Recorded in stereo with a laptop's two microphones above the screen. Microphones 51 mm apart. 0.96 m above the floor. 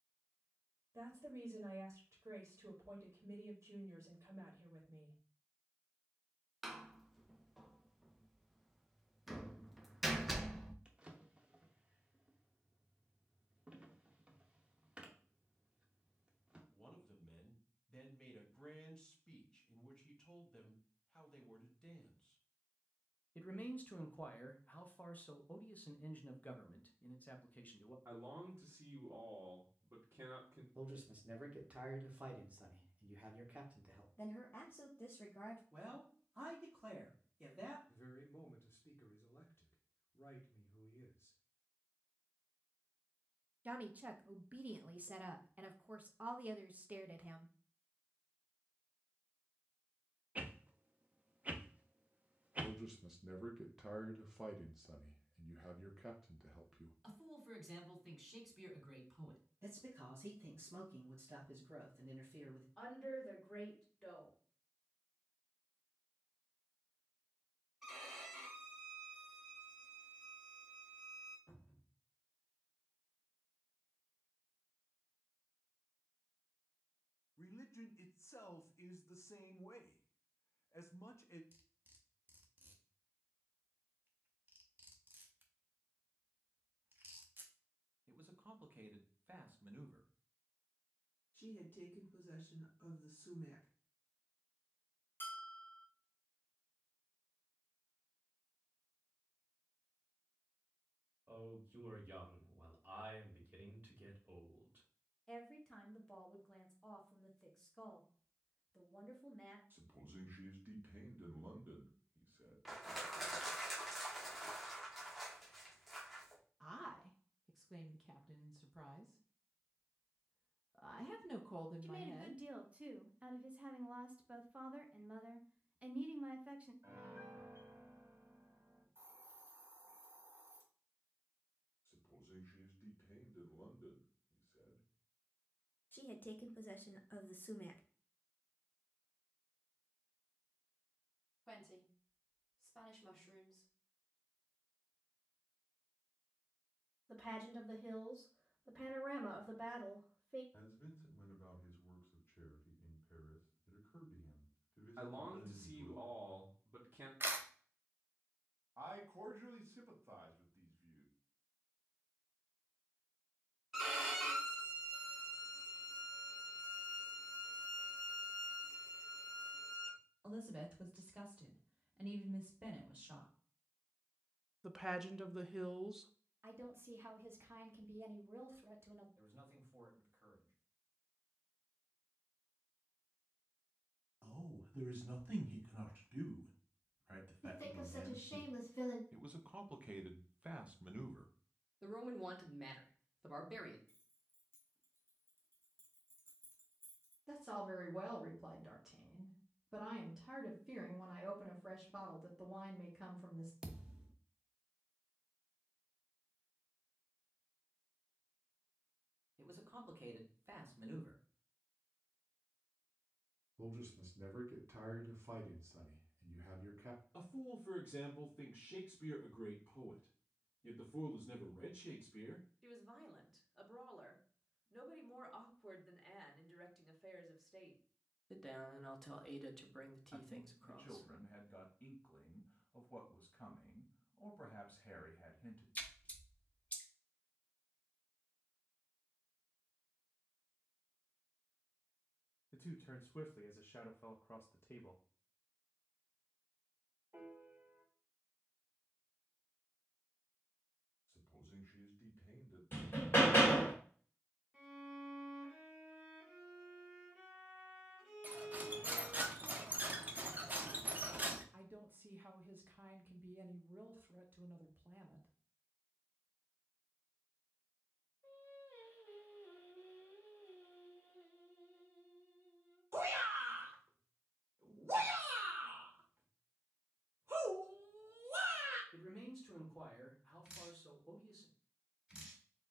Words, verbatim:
That's the reason I asked Grace to appoint a committee of juniors and come out here with me. One of the men then made a grand speech in which he told them how they were to dance. It remains to inquire how far so odious an engine of government in its application to what... I long to see you all, but cannot... Con- Soldiers must never get tired of fighting, Sonny, and you have your captain to help. Then her absolute disregard... Well, I declare, if that... The very moment a speaker is elected, write me who he is. Johnny Chuck obediently sat up, and of course all the others stared at him. Soldiers must never get tired of fighting, Sonny, and you have your captain to help you. A fool, for example, thinks Shakespeare a great poet. That's because he thinks smoking would stop his growth and interfere with... Under the Great Dome. Religion itself is the same way. As much as... It was a complicated, fast maneuver. She had taken possession of the sumac. Oh, you are young, while I am beginning to get old. Every time the ball would glance off from the thick skull. The wonderful match... Supposing she is detained in London, he said. I... exclaimed the captain in surprise. I have no cold in my head. He made a good deal, too, out of his having lost both father and mother, and needing my affection. Supposing she is detained in London, he said. She had taken possession of the sumac. Twenty. Spanish mushrooms. The pageant of the hills, the panorama of the battle, fate. As Vincent went about his works of charity in Paris, it occurred to him to visit... I long to see you all, but can't... I cordially sympathize with these views. Elizabeth was disgusted, and even Miss Bennet was shocked. The pageant of the hills... I don't see how his kind can be any real threat to an... There was nothing for it but courage. Oh, there is nothing he cannot do, cried the fat... You think of such a shameless villain. It was a complicated, fast maneuver. The Roman wanted matter, the barbarian. That's all very well, replied D'Artagnan, but I am tired of fearing when I open a fresh bottle that the wine may come from this... It was a complicated, fast maneuver. Soldiers must never get tired of fighting, Sonny, and you have your cap... A fool, for example, thinks Shakespeare a great poet. Yet the fool has never read Shakespeare. She was violent, a brawler. Nobody more awkward than Anne in directing affairs of state. Sit down and I'll tell Ada to bring the tea I things across. The children had got inkling of what was coming, or perhaps Harry had hinted... The two turned swiftly as a shadow fell across the table. Supposing she is detained at... I don't see how his kind can be any real threat to another planet. It remains to inquire how far so odious...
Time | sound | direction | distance
0.9 | a woman speaking | 65° right (ahead or behind) | 1.3 m
6.6 | a door slam | centre (ahead or behind) | 0.6 m
10.8 | a drawer | 20° right (ahead or behind) | 0.6 m
16.7 | a man speaking | 15° left (ahead or behind) | 1.5 m
23.4 | a man speaking | 30° left (ahead or behind) | 0.7 m
28.1 | a man speaking | 50° right (ahead or behind) | 1.3 m
30.8 | a man speaking | 25° right (ahead or behind) | 1.0 m
34.2 | a woman speaking | 40° left (ahead or behind) | 0.6 m
35.7 | a man speaking | 5° right (ahead or behind) | 0.9 m
37.9 | a man speaking | 55° left (ahead or behind) | 0.9 m
43.6 | a woman speaking | 30° right (ahead or behind) | 0.5 m
50.4 | a whoosh | 25° right (ahead or behind) | 0.6 m
52.6 | a man speaking | 5° right (ahead or behind) | 0.6 m
57.0 | a man speaking | 5° right (ahead or behind) | 2 m
59.6 | a man speaking | 55° right (ahead or behind) | 1.6 m
62.8 | a woman speaking | 10° left (ahead or behind) | 1.8 m
67.8 | a violin | 5° right (ahead or behind) | 1.8 m
71.5 | a cupboard door | 20° left (ahead or behind) | 1.5 m
77.4 | a man speaking | 70° left (ahead or behind) | 0.7 m
81.5 | cutlery clinking | 40° right (ahead or behind) | 0.6 m
88.1 | a man speaking | 35° right (ahead or behind) | 1.0 m
91.3 | a woman speaking | 40° left (ahead or behind) | 1.4 m
95.2 | a bell | 45° left (ahead or behind) | 0.6 m
101.3 | a man speaking | 40° right (ahead or behind) | 2.0 m
105.3 | a woman speaking | 10° left (ahead or behind) | 1.0 m
109.7 | a man speaking | 35° right (ahead or behind) | 1.6 m
112.7 | crushing | centre (ahead or behind) | 0.6 m
116.6 | a woman speaking | centre (ahead or behind) | 0.8 m
121.8 | a woman speaking | 25° right (ahead or behind) | 0.6 m
126.8 | a piano | 65° right (ahead or behind) | 1.5 m
128.9 | a hiss | 50° right (ahead or behind) | 1.6 m
131.8 | a man speaking | 50° left (ahead or behind) | 1.7 m
135.9 | a woman speaking | 40° left (ahead or behind) | 0.6 m
141.5 | a woman speaking | 5° left (ahead or behind) | 1.4 m
147.1 | a woman speaking | 5° right (ahead or behind) | 1.4 m
150.5 | a man speaking | 45° left (ahead or behind) | 1.8 m
155.0 | a man speaking | 40° right (ahead or behind) | 1.2 m
157.2 | a camera shutter | 50° right (ahead or behind) | 0.7 m
158.8 | a man speaking | 60° right (ahead or behind) | 1.6 m
163.7 | a violin | 5° right (ahead or behind) | 1.5 m
170.2 | a woman speaking | 25° right (ahead or behind) | 1.9 m
174.6 | a woman speaking | 5° right (ahead or behind) | 0.6 m
176.4 | a woman speaking | 50° right (ahead or behind) | 1.1 m
179.2 | a man speaking | 50° right (ahead or behind) | 2.0 m
184.2 | a man speaking | 35° right (ahead or behind) | 2.0 m
187.4 | a woman speaking | 65° left (ahead or behind) | 1.7 m
189.1 | a man speaking | 25° right (ahead or behind) | 0.5 m
191.8 | a man speaking | 5° right (ahead or behind) | 1.5 m
193.9 | keys jangling | 50° left (ahead or behind) | 0.8 m
197.3 | a woman speaking | 10° right (ahead or behind) | 0.9 m
203.6 | a thud | 20° right (ahead or behind) | 0.5 m
209.4 | a man speaking | 50° right (ahead or behind) | 1.3 m
213.6 | a man speaking | 75° right (ahead or behind) | 1.4 m
217.1 | a man speaking | 35° left (ahead or behind) | 1.4 m
222.6 | a woman speaking | centre (ahead or behind) | 1.5 m
228.3 | a man speaking | 10° left (ahead or behind) | 1.0 m
230.1 | a man speaking | 30° left (ahead or behind) | 1.4 m
235.8 | a splash | 30° left (ahead or behind) | 0.6 m
242.5 | a man speaking | 50° left (ahead or behind) | 0.5 m
247.1 | a piano | 45° right (ahead or behind) | 2.0 m
251.1 | a man speaking | 50° left (ahead or behind) | 2 m
252.7 | hammering | 45° left (ahead or behind) | 1.4 m
254.5 | a violin | 15° right (ahead or behind) | 1.1 m
258.2 | cutlery clinking | 35° right (ahead or behind) | 0.7 m
261.5 | a woman speaking | 40° right (ahead or behind) | 0.7 m
268.2 | singing | 55° left (ahead or behind) | 2.0 m
272.9 | a shout | 50° right (ahead or behind) | 1.5 m
278.9 | a man speaking | 5° left (ahead or behind) | 1.5 m
280.4 | dripping | 15° right (ahead or behind) | 2 m